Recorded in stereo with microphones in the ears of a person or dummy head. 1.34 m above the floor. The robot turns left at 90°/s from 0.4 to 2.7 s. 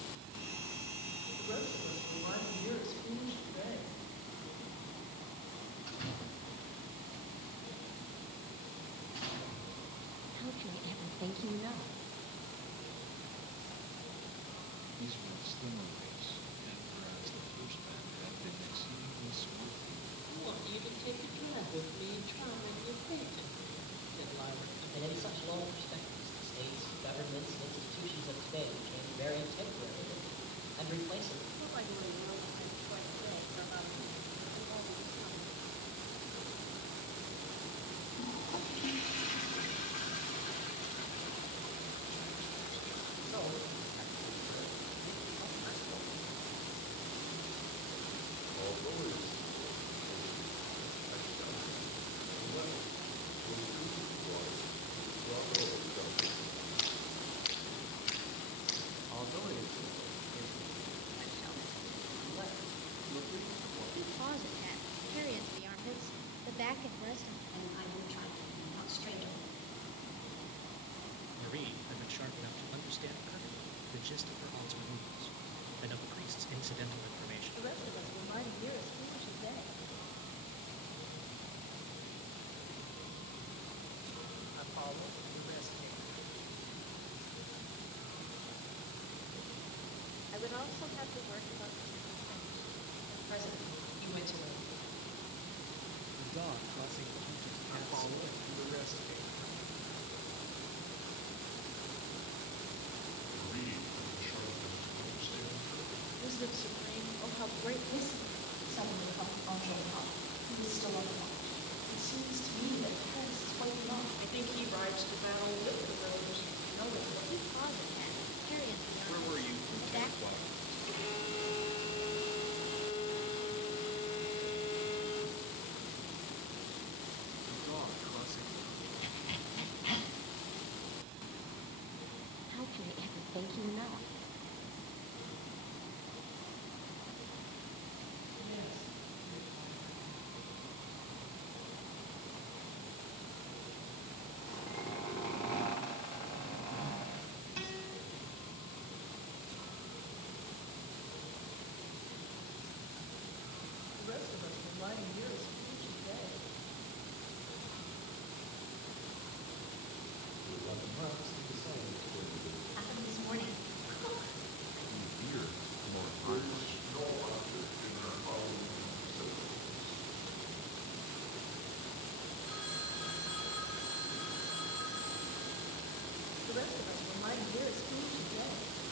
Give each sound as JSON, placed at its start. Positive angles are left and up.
{"t": 1.4, "sound": "a woman speaking", "azimuth_deg": 170, "distance_m": 6.5}
{"t": 5.8, "sound": "a door slam", "side_deg": 40, "distance_m": 10.0}
{"t": 10.3, "sound": "a woman speaking", "side_deg": -20, "distance_m": 0.8}
{"t": 15.0, "sound": "a man speaking", "side_deg": -55, "distance_m": 1.4}
{"t": 20.3, "sound": "a woman speaking", "side_deg": 30, "distance_m": 4.0}
{"t": 24.9, "sound": "a man speaking", "side_deg": 30, "distance_m": 4.5}
{"t": 31.5, "sound": "a woman speaking", "side_deg": -80, "distance_m": 1.2}
{"t": 38.2, "sound": "a toilet flushing", "side_deg": 40, "distance_m": 0.8}
{"t": 43.3, "sound": "a man speaking", "side_deg": 85, "distance_m": 4.5}
{"t": 48.5, "sound": "a man speaking", "side_deg": 50, "distance_m": 5.5}
{"t": 55.5, "sound": "scissors", "side_deg": 45, "distance_m": 7.0}
{"t": 59.1, "sound": "a man speaking", "side_deg": 5, "distance_m": 2.5}
{"t": 64.0, "sound": "a woman speaking", "side_deg": -50, "distance_m": 0.9}
{"t": 67.5, "sound": "a woman speaking", "side_deg": 45, "distance_m": 7.5}
{"t": 71.4, "sound": "a man speaking", "side_deg": -60, "distance_m": 1.0}
{"t": 77.5, "sound": "a woman speaking", "side_deg": 40, "distance_m": 1.6}
{"t": 84.5, "sound": "a man speaking", "side_deg": 60, "distance_m": 1.5}
{"t": 90.3, "sound": "a woman speaking", "side_deg": 10, "distance_m": 1.7}
{"t": 93.3, "sound": "a woman speaking", "side_deg": 75, "distance_m": 6.0}
{"t": 96.2, "sound": "a man speaking", "side_deg": -40, "distance_m": 0.5}
{"t": 97.7, "sound": "a man speaking", "side_deg": -80, "distance_m": 1.4}
{"t": 103.3, "sound": "a man speaking", "side_deg": 70, "distance_m": 5.5}
{"t": 106.2, "sound": "a woman speaking", "side_deg": 25, "distance_m": 1.8}
{"t": 107.9, "sound": "a woman speaking", "side_deg": 65, "distance_m": 6.5}
{"t": 114.2, "sound": "a woman speaking", "side_deg": 70, "distance_m": 3.5}
{"t": 117.3, "sound": "a woman speaking", "side_deg": 50, "distance_m": 0.8}
{"t": 119.1, "sound": "a man speaking", "side_deg": 40, "distance_m": 1.8}
{"t": 120.9, "sound": "a violin", "side_deg": 30, "distance_m": 0.7}
{"t": 127.5, "sound": "a man speaking", "side_deg": 85, "distance_m": 1.5}
{"t": 129.0, "sound": "a zipper", "side_deg": 30, "distance_m": 1.0}
{"t": 132.5, "sound": "a woman speaking", "side_deg": -25, "distance_m": 1.0}
{"t": 138.4, "sound": "a woman speaking", "side_deg": 90, "distance_m": 7.5}
{"t": 144.4, "sound": "a zipper", "side_deg": 25, "distance_m": 2.5}
{"t": 147.6, "sound": "a guitar", "side_deg": 45, "distance_m": 4.5}
{"t": 154.0, "sound": "a woman speaking", "side_deg": 85, "distance_m": 5.0}
{"t": 160.4, "sound": "a man speaking", "side_deg": 40, "distance_m": 5.0}
{"t": 162.8, "sound": "a woman speaking", "side_deg": 50, "distance_m": 5.5}
{"t": 164.9, "sound": "a man speaking", "side_deg": 75, "distance_m": 1.1}
{"t": 166.2, "sound": "a man speaking", "side_deg": 65, "distance_m": 8.0}
{"t": 172.4, "sound": "a phone ringing", "side_deg": 75, "distance_m": 7.5}
{"t": 176.5, "sound": "a woman speaking", "side_deg": 65, "distance_m": 2.5}